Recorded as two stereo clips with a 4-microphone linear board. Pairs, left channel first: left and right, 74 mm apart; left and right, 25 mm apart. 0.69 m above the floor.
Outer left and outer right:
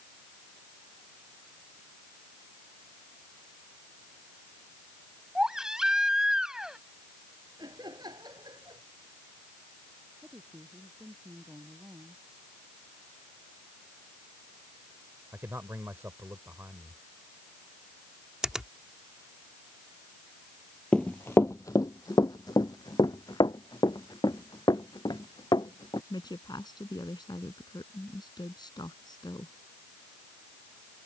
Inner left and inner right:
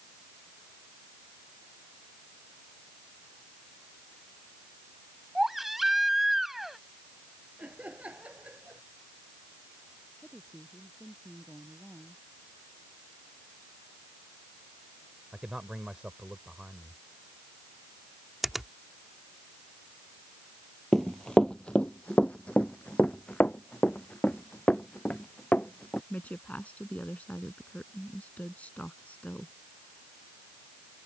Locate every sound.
5.3 s a baby crying: 10° right (ahead or behind)
7.6 s laughter: 70° right (ahead or behind)
10.2 s a woman speaking: 20° right (ahead or behind)
15.3 s a man speaking: 35° right (ahead or behind)
18.4 s a finger snap: 10° right (ahead or behind)
20.9 s running footsteps: 15° left (ahead or behind); by 26.0 s 75° left (ahead or behind)
26.1 s a woman speaking: 80° left